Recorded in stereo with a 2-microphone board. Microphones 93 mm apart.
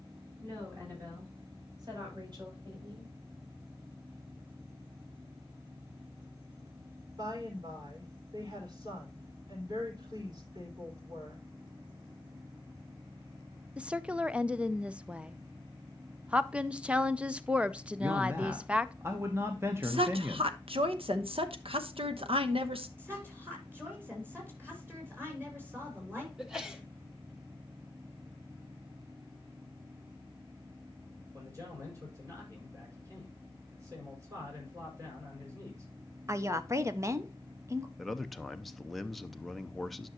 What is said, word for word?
No, Annabelle, said Aunt Rachel faintly. By and by, they had a son, and very pleased they both were. The circular ended in this way. Hopkins challenges Forbes to deny these facts. I would not venture an opinion. Such hot joints and such custards I never... Such hot joints and such custards I never saw the like. When the gentleman took to knocking, back he came. Same old spot and flopped down on his knees. Are you afraid of men? At other times, the limbs of the running horses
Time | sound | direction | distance
0.4 | a woman speaking | 35° right (ahead or behind) | 8 m
7.2 | a woman speaking | 50° right (ahead or behind) | 4.5 m
13.8 | a woman speaking | 10° right (ahead or behind) | 0.5 m
18.0 | a man speaking | 25° right (ahead or behind) | 0.9 m
19.8 | a woman speaking | 75° right (ahead or behind) | 1.0 m
23.0 | a woman speaking | 25° right (ahead or behind) | 4.5 m
26.4 | a sneeze | 5° right (ahead or behind) | 1.8 m
31.3 | a man speaking | 35° right (ahead or behind) | 6 m
36.3 | a woman speaking | 30° right (ahead or behind) | 0.6 m
38.0 | a man speaking | centre (ahead or behind) | 0.6 m